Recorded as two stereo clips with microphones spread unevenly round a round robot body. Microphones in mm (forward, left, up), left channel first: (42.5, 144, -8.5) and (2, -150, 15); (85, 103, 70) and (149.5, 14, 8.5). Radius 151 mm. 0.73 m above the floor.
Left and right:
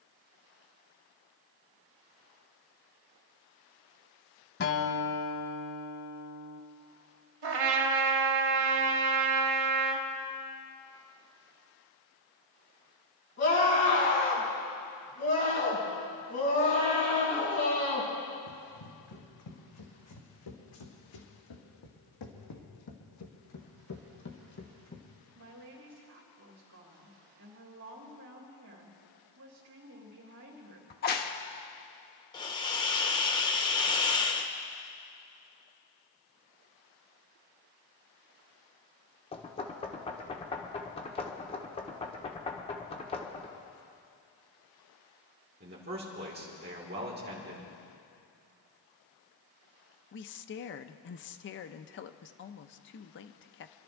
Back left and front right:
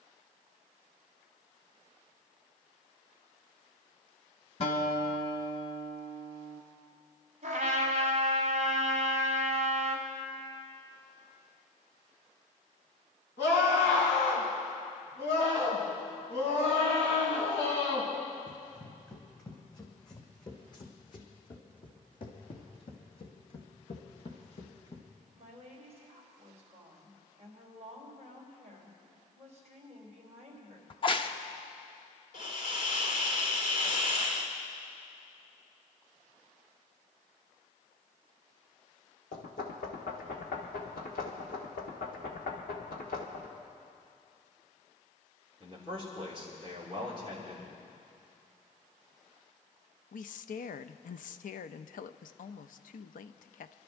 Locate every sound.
4.6 s a guitar: 140° left, 1.2 m
7.4 s a trumpet: 105° right, 1.5 m
13.4 s a scream: 135° left, 6 m
18.5 s running footsteps: 75° left, 4 m; by 25.1 s 150° left, 2 m
25.3 s a woman speaking: 140° right, 4 m
30.9 s a crack: 65° left, 1.1 m
32.3 s a hiss: 160° left, 0.8 m
39.3 s knocking: 155° left, 1.1 m
45.6 s a man speaking: 155° right, 2.5 m
50.1 s a woman speaking: 115° left, 0.6 m